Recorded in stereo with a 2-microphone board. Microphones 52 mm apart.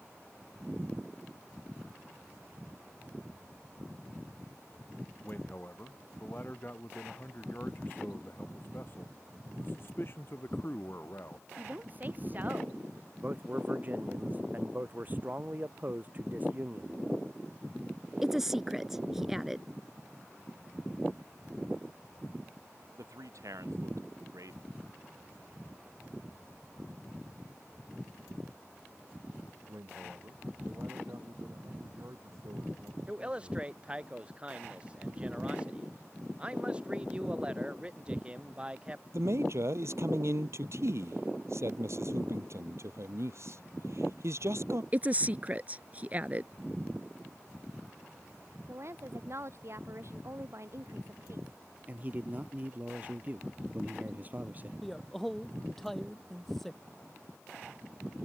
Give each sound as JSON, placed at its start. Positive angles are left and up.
{"t": 5.2, "sound": "a man speaking", "side_deg": 35}
{"t": 11.6, "sound": "a woman speaking", "side_deg": -35}
{"t": 13.2, "sound": "a man speaking", "side_deg": -35}
{"t": 18.2, "sound": "a woman speaking", "side_deg": -5}
{"t": 23.0, "sound": "a man speaking", "side_deg": -80}
{"t": 29.7, "sound": "a man speaking", "side_deg": -60}
{"t": 33.1, "sound": "a man speaking", "side_deg": -20}
{"t": 39.1, "sound": "a man speaking", "side_deg": -60}
{"t": 44.9, "sound": "a woman speaking", "side_deg": -30}
{"t": 48.7, "sound": "a woman speaking", "side_deg": -55}
{"t": 51.9, "sound": "a man speaking", "side_deg": -35}
{"t": 54.8, "sound": "a man speaking", "side_deg": 5}